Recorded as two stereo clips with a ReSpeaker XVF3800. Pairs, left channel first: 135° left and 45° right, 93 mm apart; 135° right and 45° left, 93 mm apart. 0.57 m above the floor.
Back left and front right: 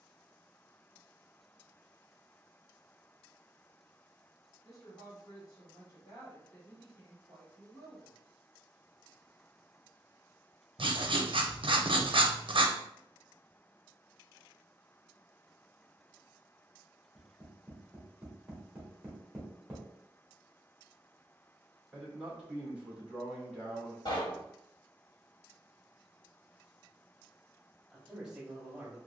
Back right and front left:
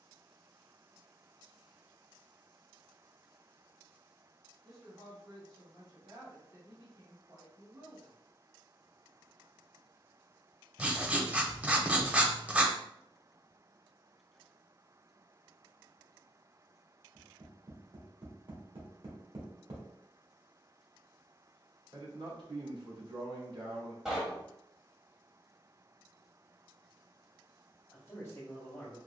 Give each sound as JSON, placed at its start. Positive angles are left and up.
{"t": 4.6, "sound": "a woman speaking", "azimuth_deg": 80, "distance_m": 1.5}
{"t": 10.8, "sound": "writing", "azimuth_deg": -30, "distance_m": 0.5}
{"t": 17.1, "sound": "tapping", "azimuth_deg": 35, "distance_m": 1.5}
{"t": 21.9, "sound": "a man speaking", "azimuth_deg": 30, "distance_m": 1.7}
{"t": 24.1, "sound": "knocking", "azimuth_deg": 130, "distance_m": 1.4}
{"t": 27.9, "sound": "a man speaking", "azimuth_deg": -120, "distance_m": 1.4}